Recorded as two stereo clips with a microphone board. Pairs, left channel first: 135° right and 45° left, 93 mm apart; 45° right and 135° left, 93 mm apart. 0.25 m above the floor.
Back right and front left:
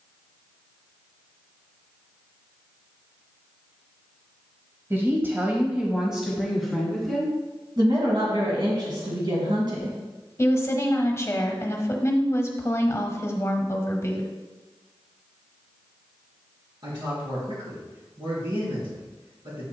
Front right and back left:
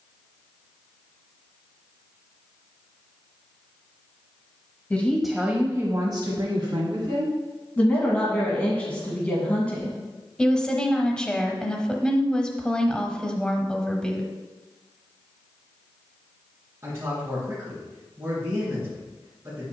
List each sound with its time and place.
4.9 s a woman speaking: 10° left, 1.1 m; by 7.3 s 140° left, 2.5 m
7.8 s a woman speaking: 30° left, 2.5 m
10.4 s a woman speaking: 115° right, 1.0 m
16.8 s a man speaking: 75° left, 3.5 m